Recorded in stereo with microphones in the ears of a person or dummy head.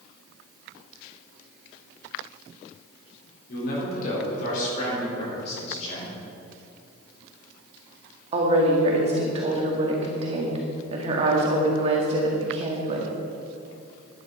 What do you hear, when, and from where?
3.5 s a man speaking: 60° left (ahead or behind), 4 m; by 6.2 s 35° left (ahead or behind), 6 m
8.3 s a woman speaking: 35° right (ahead or behind), 2.0 m